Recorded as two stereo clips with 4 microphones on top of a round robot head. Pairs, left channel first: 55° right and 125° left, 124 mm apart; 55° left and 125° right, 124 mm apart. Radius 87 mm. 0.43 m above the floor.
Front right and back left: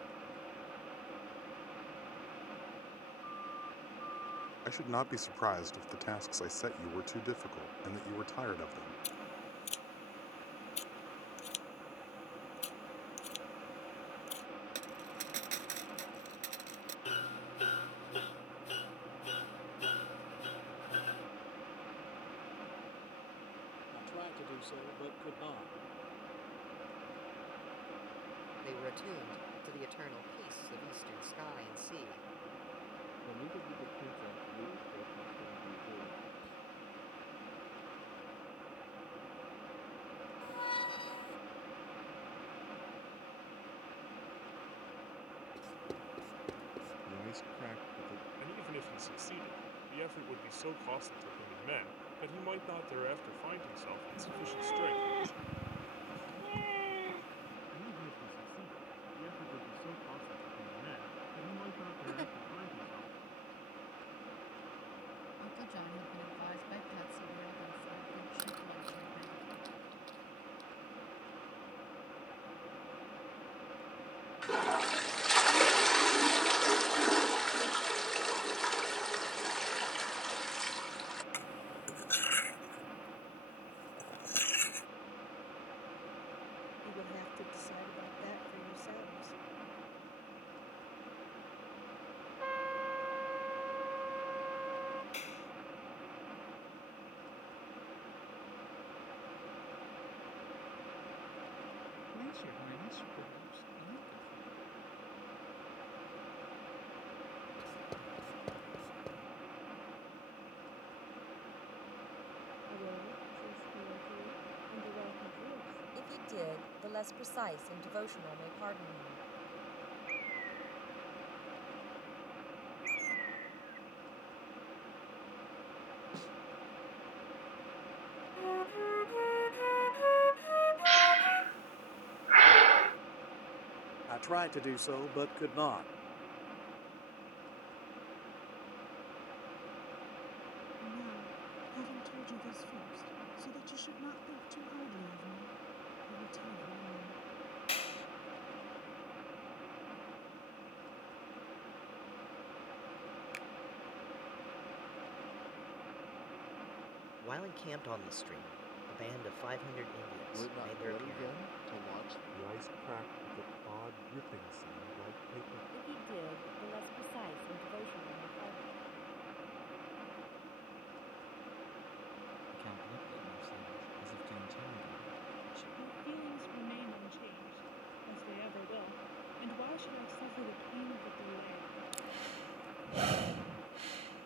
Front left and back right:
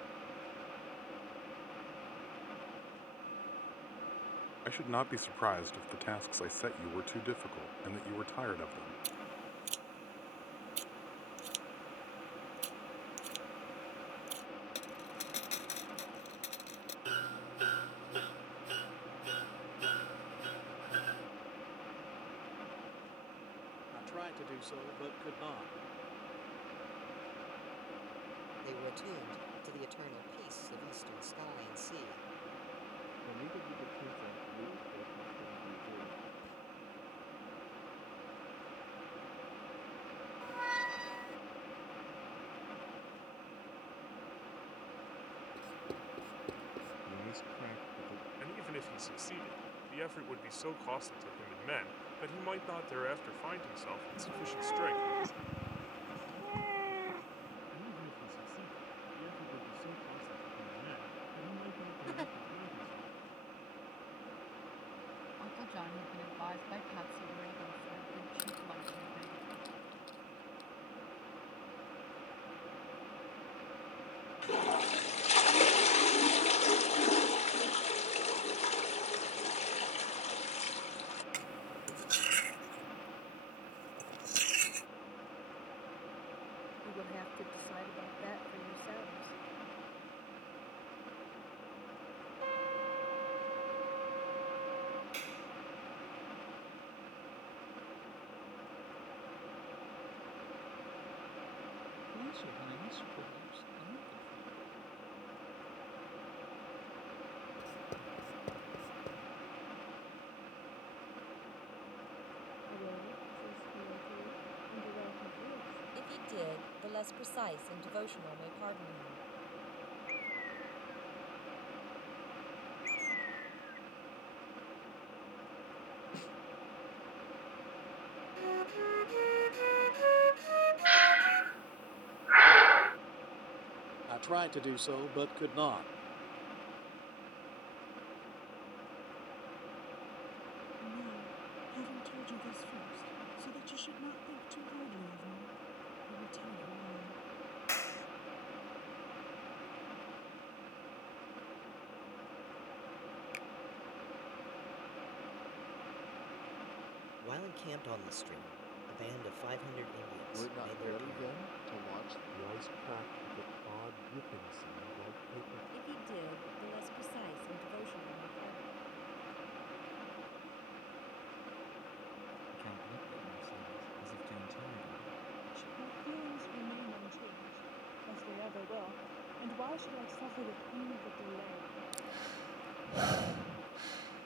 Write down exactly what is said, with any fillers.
I should not be surprised if the tasks I set you were too difficult and that you were tired of them. I tried to do so, but could not. They were attuned to the eternal peace of eastern sky and sea. When we could be the princess, we were supposed to be good. Nice crack with it. And even if he succeeded, the effort would be so costly to him and men that he might not thereafter find himself in sufficient strength. And even if he succeeded, the effort would be so costly to him and men that he might not thereafter find himself. Uncle John had been advised by Patsy and Mother for a good cheap lodging. You would have to decide about that for yourselves. These are nice photos, aren't they? If he did, the less precise and devotional may pardon him. I tried to do so, but could not. No, having told you this first, so that you should not think too hardly of me, I will tell you why. While encamped on the stream, a band of five hundred Indians Would it not made their better then to watch the ice crack with the odd ripping sound like paper? If he did, the less precise and devotional may pardon him. I can't look at Mercedes as if to intimidate her. My feelings remain unchanged, as they ever will, and why should I suffer the pain of a delay?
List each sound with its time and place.
3.2 s a siren: 25° left
4.7 s a man speaking: 10° right
9.0 s scissors: 90° right
14.8 s a dropped coin: 95° left
17.1 s hammering: 95° right
23.9 s a man speaking: 40° right
28.6 s a man speaking: 155° right
33.3 s a man speaking: 105° right
36.4 s whispering: 10° right
40.4 s a squeak: 50° right
45.5 s writing: 150° right
47.1 s a man speaking: 35° left
48.4 s a man speaking: 140° left
54.1 s a cat meowing: 165° left
57.7 s a man speaking: 135° right
62.1 s a giggle: 145° left
65.4 s a woman speaking: 45° right
68.4 s chewing: 60° left
74.4 s a toilet flushing: 35° left
81.3 s cutlery clinking: 125° right
86.8 s a woman speaking: 25° right
92.4 s a trumpet: 155° right
95.1 s a clap: 90° right
102.1 s a man speaking: 75° right
107.6 s writing: 30° left
112.7 s a woman speaking: 85° left
116.0 s a woman speaking: 170° right
120.1 s a bird: 115° left
126.1 s a snare drum: 65° left
128.4 s a flute: 130° right
130.8 s breathing: 155° left
134.1 s a man speaking: 110° right
140.8 s a woman speaking: 10° left
147.7 s a clap: 15° right
153.3 s a finger snap: 35° left
157.2 s a man speaking: 135° right
160.3 s a man speaking: straight ahead
162.3 s a man speaking: 170° right
165.7 s a woman speaking: 25° left
172.5 s a man speaking: 85° left
175.8 s a woman speaking: 60° right
181.9 s breathing: 170° left